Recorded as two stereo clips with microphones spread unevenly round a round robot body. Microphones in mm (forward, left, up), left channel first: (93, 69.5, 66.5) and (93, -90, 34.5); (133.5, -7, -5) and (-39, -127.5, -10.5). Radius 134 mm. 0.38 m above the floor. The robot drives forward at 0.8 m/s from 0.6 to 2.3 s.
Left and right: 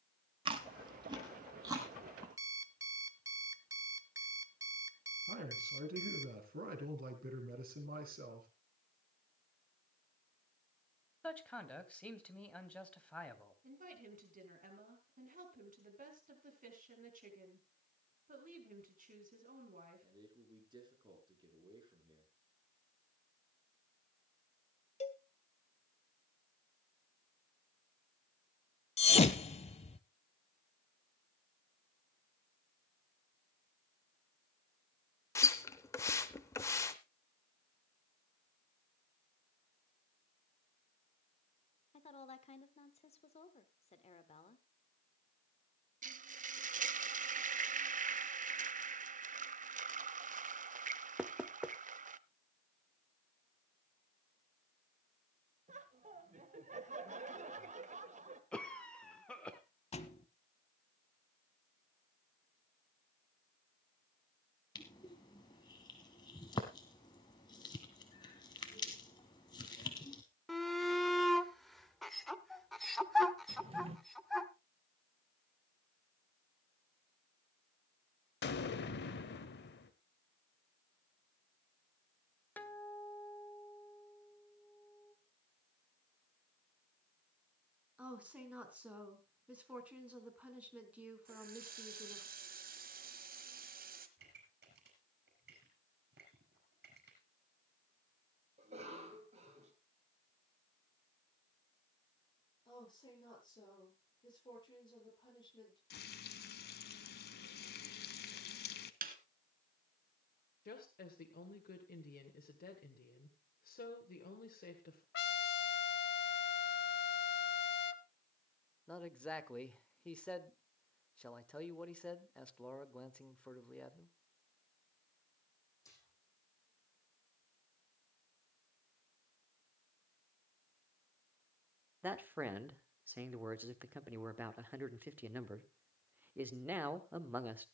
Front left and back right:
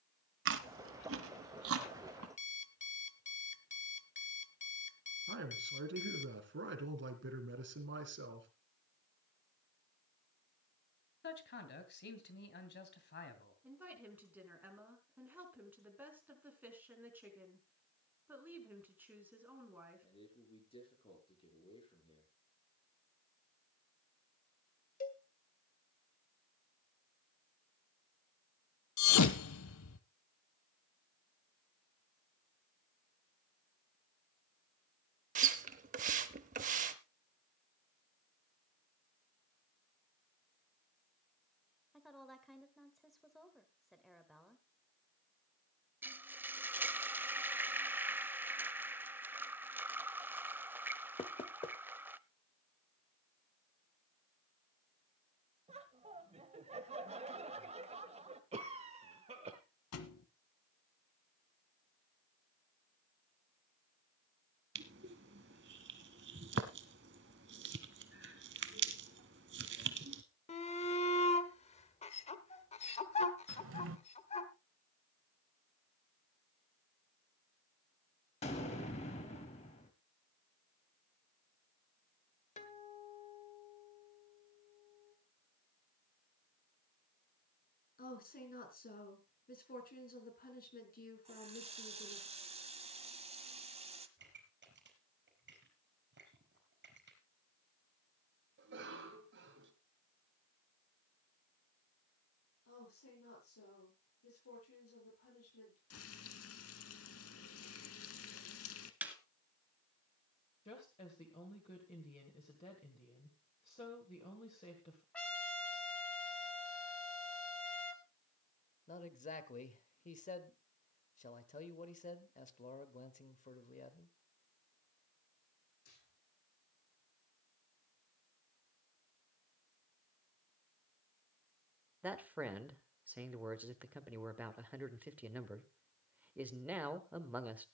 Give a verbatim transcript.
I am sorry to hear that, for I don't like bitter medicine myself. Such conduct seems to me unjustifiable. Invite him to dinner, Emma, and help him to the best of the fish and the chicken, but leave him to choose his own wife. And it will be difficult to get away from here. I thought all that kind of nonsense was over, said Arabella. Oh, say not so. Misfortunes are the punishment due for our misdeeds in it. Oh, say not so. Misfortunes are the punishment. Just as the only good Indian is a dead Indian, so the only safe def- Not exactly. He said... Shall I tell you what he said? Asked Laura, glancing furtively at him. That friend, saying the words as if the company were about a hundred and fifty in number, is now among us.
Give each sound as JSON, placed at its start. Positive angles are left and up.
{"t": 0.5, "sound": "chewing", "azimuth_deg": -140, "distance_m": 1.2}
{"t": 2.4, "sound": "an alarm clock", "azimuth_deg": -20, "distance_m": 1.1}
{"t": 5.3, "sound": "a man speaking", "azimuth_deg": -115, "distance_m": 3.5}
{"t": 11.2, "sound": "a man speaking", "azimuth_deg": 5, "distance_m": 2.5}
{"t": 13.6, "sound": "a woman speaking", "azimuth_deg": -65, "distance_m": 5.0}
{"t": 20.0, "sound": "a man speaking", "azimuth_deg": -30, "distance_m": 6.0}
{"t": 25.0, "sound": "a cowbell", "azimuth_deg": 55, "distance_m": 1.5}
{"t": 29.0, "sound": "a thud", "azimuth_deg": 45, "distance_m": 0.9}
{"t": 35.4, "sound": "a splash", "azimuth_deg": 170, "distance_m": 0.5}
{"t": 41.9, "sound": "a woman speaking", "azimuth_deg": 125, "distance_m": 1.2}
{"t": 46.0, "sound": "frying", "azimuth_deg": -65, "distance_m": 0.6}
{"t": 51.2, "sound": "knocking", "azimuth_deg": -20, "distance_m": 0.9}
{"t": 55.7, "sound": "laughter", "azimuth_deg": -90, "distance_m": 1.5}
{"t": 58.5, "sound": "a cough", "azimuth_deg": -175, "distance_m": 0.9}
{"t": 59.9, "sound": "a thud", "azimuth_deg": 40, "distance_m": 1.2}
{"t": 64.8, "sound": "crushing", "azimuth_deg": 165, "distance_m": 0.6}
{"t": 70.5, "sound": "a shout", "azimuth_deg": -10, "distance_m": 1.1}
{"t": 73.5, "sound": "a drawer", "azimuth_deg": -140, "distance_m": 0.8}
{"t": 78.4, "sound": "an explosion", "azimuth_deg": 100, "distance_m": 1.0}
{"t": 82.6, "sound": "a guitar", "azimuth_deg": 0, "distance_m": 1.8}
{"t": 88.0, "sound": "a woman speaking", "azimuth_deg": -10, "distance_m": 4.5}
{"t": 91.2, "sound": "a running tap", "azimuth_deg": -85, "distance_m": 1.6}
{"t": 94.2, "sound": "a pop", "azimuth_deg": -110, "distance_m": 5.0}
{"t": 98.6, "sound": "a cough", "azimuth_deg": -130, "distance_m": 3.0}
{"t": 102.7, "sound": "a woman speaking", "azimuth_deg": 30, "distance_m": 9.5}
{"t": 105.9, "sound": "frying", "azimuth_deg": 75, "distance_m": 0.8}
{"t": 109.0, "sound": "a snare drum", "azimuth_deg": -60, "distance_m": 2.5}
{"t": 110.7, "sound": "a woman speaking", "azimuth_deg": 95, "distance_m": 1.8}
{"t": 115.1, "sound": "a trumpet", "azimuth_deg": 120, "distance_m": 0.6}
{"t": 118.9, "sound": "a man speaking", "azimuth_deg": -5, "distance_m": 1.3}
{"t": 125.8, "sound": "a splash", "azimuth_deg": 20, "distance_m": 9.0}
{"t": 132.0, "sound": "a man speaking", "azimuth_deg": -80, "distance_m": 1.1}